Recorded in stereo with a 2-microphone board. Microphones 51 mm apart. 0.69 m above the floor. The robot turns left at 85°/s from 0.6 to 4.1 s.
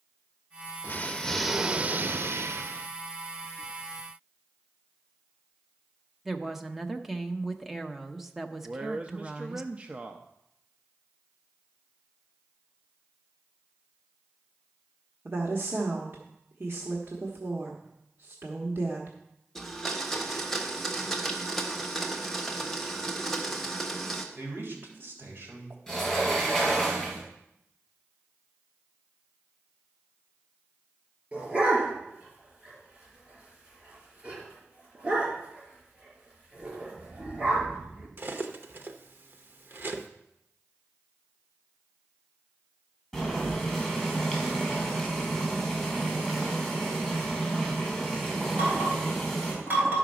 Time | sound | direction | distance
0.8 | an explosion | 55° left | 0.5 m
6.2 | a woman speaking | 5° right (ahead or behind) | 0.9 m
8.6 | a man speaking | 25° right (ahead or behind) | 0.5 m
15.2 | a woman speaking | 50° right (ahead or behind) | 1.3 m
19.6 | a blender | 5° left (ahead or behind) | 1.3 m
24.4 | a man speaking | 55° right (ahead or behind) | 3.5 m
25.9 | a sliding door | centre (ahead or behind) | 5 m
31.3 | a dog barking | 25° right (ahead or behind) | 4.5 m
38.2 | cutlery clinking | 45° right (ahead or behind) | 0.8 m
43.1 | boiling | centre (ahead or behind) | 4.5 m
48.5 | knocking | 45° right (ahead or behind) | 4.5 m